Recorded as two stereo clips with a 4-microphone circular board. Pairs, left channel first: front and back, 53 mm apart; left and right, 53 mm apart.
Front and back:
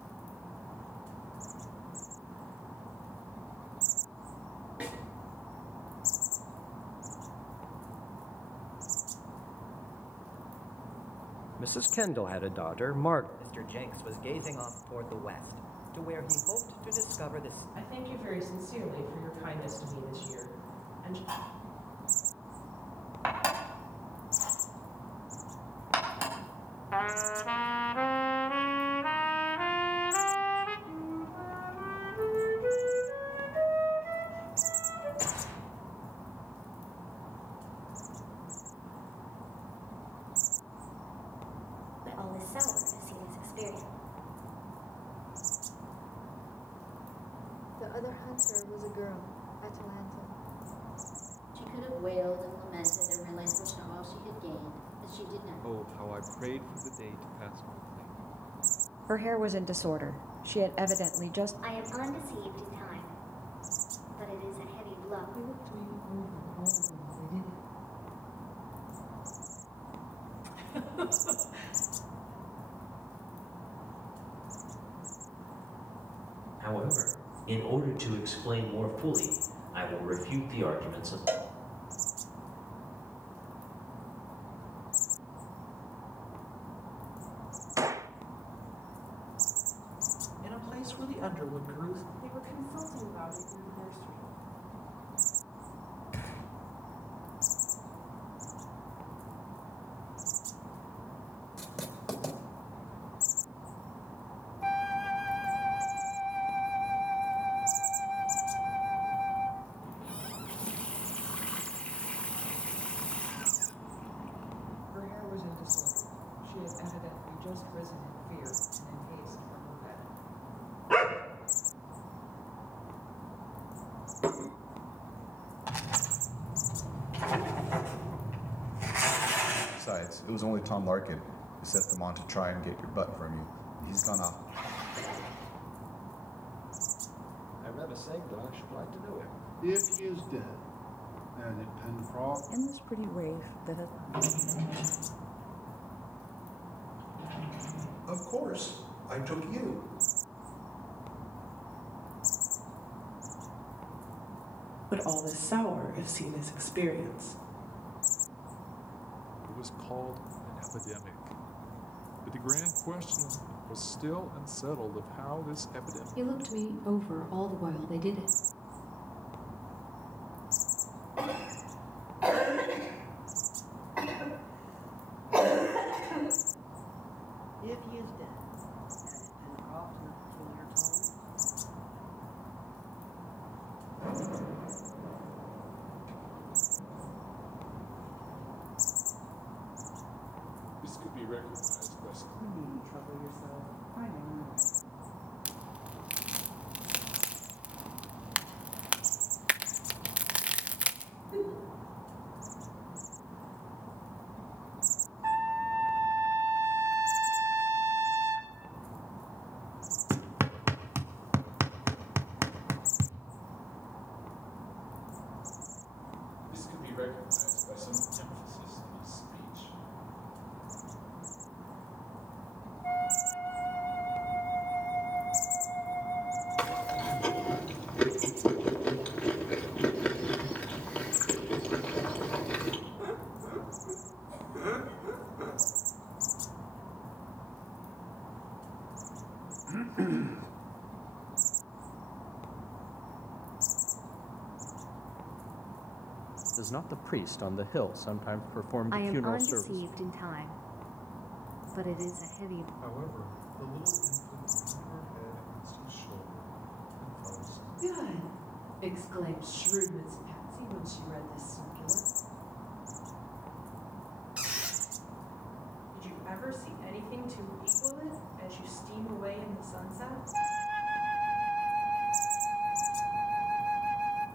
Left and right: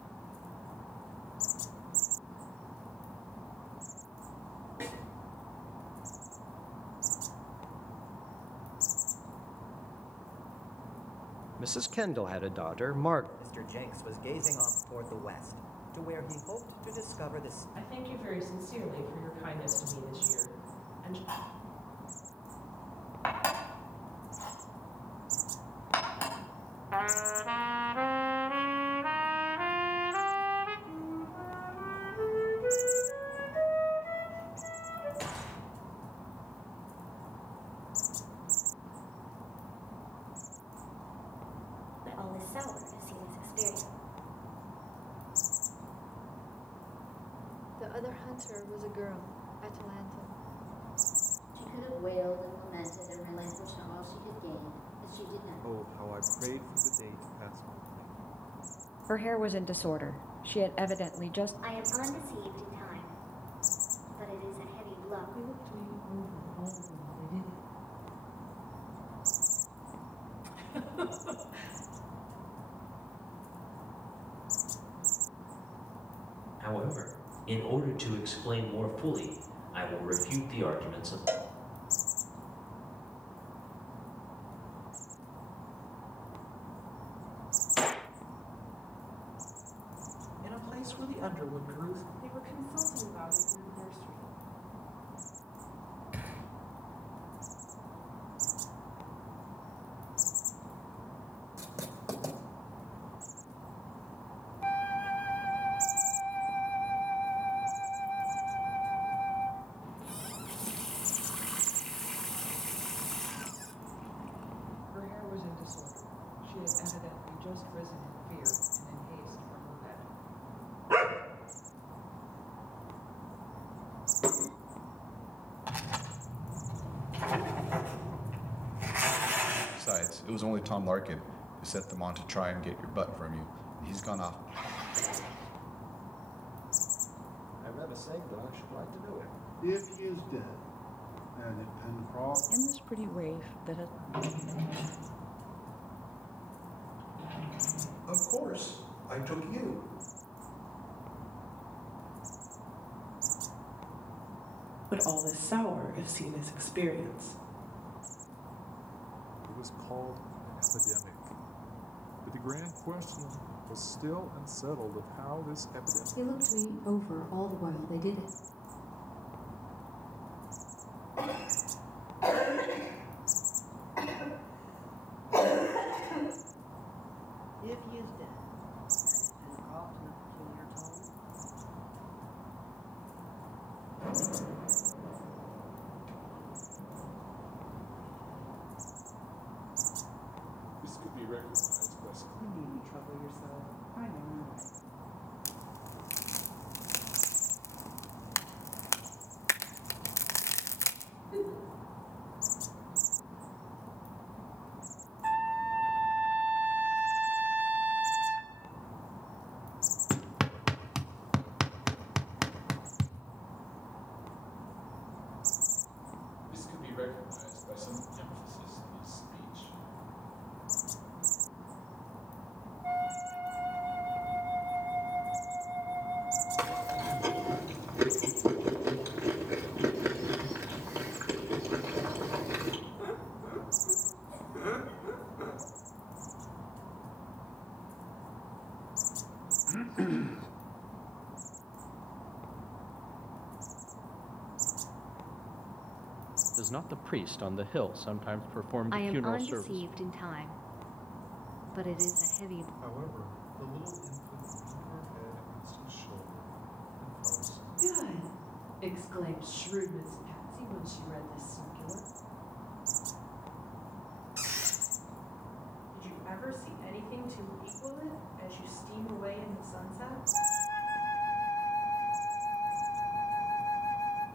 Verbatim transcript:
Missus Kendall had a daughter, Margaret. Mister Jenks was gazing off toward the west, to where he hoped to discover this. I thank you very sincerely for your kindness to me this year. And other hunter was a girl, Atalanta. She could have wailed and lamented and relinquished all she had gained, but she did not. Oh, how I prayed for the day to pass quickly. Her hair was in disorder. She had evidently just... I am undeceived in time, but it is a heavy blow. He looked me over all the while we did it. However, in order to explain more fully, I will refute the arguments of... In a place where the underwood grew, they were consulting about it in the nursery. Just risen in fear and in haste from her bed. Besides, it was only Tom Larkin who set them on to try and get your butt from you. He's gone off. I've never seen, but I should like to do it. If he is dead, added Pencroft. In this pretty waif that had... Of course, I took you. But all is sour if seen as experience. It was called an epidemic. But the grand question was still unsettled of how this epidemic... He looked me over all the while they did it. If he is dead, added Pencroft in a peculiar tone. This could be recognized by... You needn't trouble yourself. I know my way. Recognized by some emphasis in his speech. Does not the priest on the hill sometimes perform the funeral service? I am undeceived in time, but it is a heavy... However, the little infant leaned her head against his shoulder and fell asleep. Good! Exclaimed shrewd Miss Patsy when she read this circular. Did you ever see anything to equal it as you steam away in the sunset?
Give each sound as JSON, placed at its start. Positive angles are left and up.
{"t": 4.8, "sound": "a snare drum", "azimuth_deg": -125, "distance_m": 4.0}
{"t": 11.6, "sound": "a man speaking", "azimuth_deg": -25, "distance_m": 0.5}
{"t": 13.4, "sound": "a man speaking", "azimuth_deg": 55, "distance_m": 1.1}
{"t": 17.8, "sound": "a woman speaking", "azimuth_deg": 160, "distance_m": 8.5}
{"t": 21.3, "sound": "cutlery clinking", "azimuth_deg": 140, "distance_m": 4.5}
{"t": 26.9, "sound": "a trumpet", "azimuth_deg": -55, "distance_m": 1.0}
{"t": 30.9, "sound": "a flute", "azimuth_deg": 140, "distance_m": 3.0}
{"t": 35.2, "sound": "a gunshot", "azimuth_deg": 175, "distance_m": 4.5}
{"t": 42.0, "sound": "a woman speaking", "azimuth_deg": -140, "distance_m": 5.0}
{"t": 47.8, "sound": "a woman speaking", "azimuth_deg": -15, "distance_m": 1.4}
{"t": 51.5, "sound": "a woman speaking", "azimuth_deg": 135, "distance_m": 4.0}
{"t": 55.6, "sound": "a man speaking", "azimuth_deg": -115, "distance_m": 0.9}
{"t": 59.1, "sound": "a woman speaking", "azimuth_deg": 145, "distance_m": 0.8}
{"t": 61.6, "sound": "a woman speaking", "azimuth_deg": -135, "distance_m": 6.5}
{"t": 65.3, "sound": "a woman speaking", "azimuth_deg": -155, "distance_m": 6.0}
{"t": 70.4, "sound": "a giggle", "azimuth_deg": -145, "distance_m": 7.0}
{"t": 76.6, "sound": "a man speaking", "azimuth_deg": 165, "distance_m": 7.5}
{"t": 81.3, "sound": "a cowbell", "azimuth_deg": -130, "distance_m": 1.2}
{"t": 87.8, "sound": "a gunshot", "azimuth_deg": 175, "distance_m": 0.5}
{"t": 90.4, "sound": "a woman speaking", "azimuth_deg": -125, "distance_m": 5.5}
{"t": 92.2, "sound": "a woman speaking", "azimuth_deg": -170, "distance_m": 5.0}
{"t": 96.1, "sound": "a gunshot", "azimuth_deg": -35, "distance_m": 3.5}
{"t": 101.6, "sound": "writing", "azimuth_deg": -85, "distance_m": 4.0}
{"t": 104.6, "sound": "a flute", "azimuth_deg": 90, "distance_m": 0.8}
{"t": 109.8, "sound": "a running tap", "azimuth_deg": 15, "distance_m": 0.7}
{"t": 114.9, "sound": "a woman speaking", "azimuth_deg": -150, "distance_m": 5.5}
{"t": 120.9, "sound": "a dog barking", "azimuth_deg": -80, "distance_m": 3.0}
{"t": 124.2, "sound": "dishes clattering", "azimuth_deg": -160, "distance_m": 0.6}
{"t": 125.7, "sound": "tearing paper", "azimuth_deg": -140, "distance_m": 7.0}
{"t": 129.8, "sound": "a man speaking", "azimuth_deg": -10, "distance_m": 1.4}
{"t": 134.5, "sound": "a splash", "azimuth_deg": -165, "distance_m": 7.0}
{"t": 137.6, "sound": "a man speaking", "azimuth_deg": -120, "distance_m": 2.5}
{"t": 139.6, "sound": "a man speaking", "azimuth_deg": 125, "distance_m": 3.0}
{"t": 142.5, "sound": "a woman speaking", "azimuth_deg": 20, "distance_m": 0.7}
{"t": 144.0, "sound": "a drawer", "azimuth_deg": -140, "distance_m": 4.0}
{"t": 148.1, "sound": "a man speaking", "azimuth_deg": 145, "distance_m": 6.0}
{"t": 154.9, "sound": "a woman speaking", "azimuth_deg": -140, "distance_m": 3.5}
{"t": 159.5, "sound": "a man speaking", "azimuth_deg": -80, "distance_m": 0.9}
{"t": 166.2, "sound": "a woman speaking", "azimuth_deg": 110, "distance_m": 2.5}
{"t": 171.2, "sound": "a cough", "azimuth_deg": 120, "distance_m": 4.5}
{"t": 177.6, "sound": "a man speaking", "azimuth_deg": -135, "distance_m": 3.0}
{"t": 183.9, "sound": "a door slam", "azimuth_deg": 165, "distance_m": 5.0}
{"t": 190.8, "sound": "a man speaking", "azimuth_deg": -100, "distance_m": 3.0}
{"t": 192.3, "sound": "a woman speaking", "azimuth_deg": 175, "distance_m": 2.0}
{"t": 195.4, "sound": "a crack", "azimuth_deg": 110, "distance_m": 0.6}
{"t": 201.3, "sound": "a giggle", "azimuth_deg": 165, "distance_m": 9.5}
{"t": 205.2, "sound": "a trumpet", "azimuth_deg": -155, "distance_m": 1.8}
{"t": 210.1, "sound": "hammering", "azimuth_deg": -170, "distance_m": 0.9}
{"t": 216.5, "sound": "a man speaking", "azimuth_deg": 165, "distance_m": 7.0}
{"t": 222.8, "sound": "a flute", "azimuth_deg": -50, "distance_m": 3.0}
{"t": 226.6, "sound": "chewing", "azimuth_deg": -70, "distance_m": 3.0}
{"t": 233.0, "sound": "laughter", "azimuth_deg": 150, "distance_m": 3.5}
{"t": 239.7, "sound": "throat clearing", "azimuth_deg": 160, "distance_m": 1.5}
{"t": 246.6, "sound": "a man speaking", "azimuth_deg": -20, "distance_m": 0.6}
{"t": 248.9, "sound": "a woman speaking", "azimuth_deg": -160, "distance_m": 1.0}
{"t": 252.8, "sound": "a man speaking", "azimuth_deg": -50, "distance_m": 3.5}
{"t": 257.8, "sound": "a woman speaking", "azimuth_deg": 160, "distance_m": 5.5}
{"t": 264.4, "sound": "a squeak", "azimuth_deg": -120, "distance_m": 3.0}
{"t": 265.9, "sound": "a woman speaking", "azimuth_deg": 145, "distance_m": 6.5}
{"t": 270.3, "sound": "a flute", "azimuth_deg": 100, "distance_m": 1.3}